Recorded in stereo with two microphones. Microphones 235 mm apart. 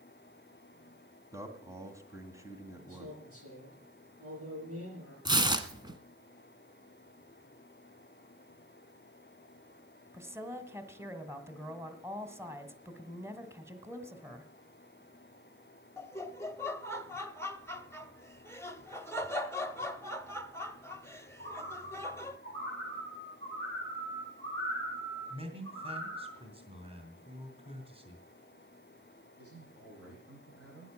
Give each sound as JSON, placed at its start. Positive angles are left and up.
{"t": 1.3, "sound": "a man speaking", "side_deg": -15, "distance_m": 2.5}
{"t": 2.7, "sound": "a man speaking", "side_deg": -75, "distance_m": 9.0}
{"t": 5.2, "sound": "tearing paper", "side_deg": -20, "distance_m": 1.1}
{"t": 10.1, "sound": "a woman speaking", "side_deg": -10, "distance_m": 1.8}
{"t": 16.0, "sound": "laughter", "side_deg": 10, "distance_m": 1.0}
{"t": 21.4, "sound": "a bird", "side_deg": -70, "distance_m": 9.0}
{"t": 25.3, "sound": "a man speaking", "side_deg": -25, "distance_m": 2.5}
{"t": 29.4, "sound": "a man speaking", "side_deg": -75, "distance_m": 9.5}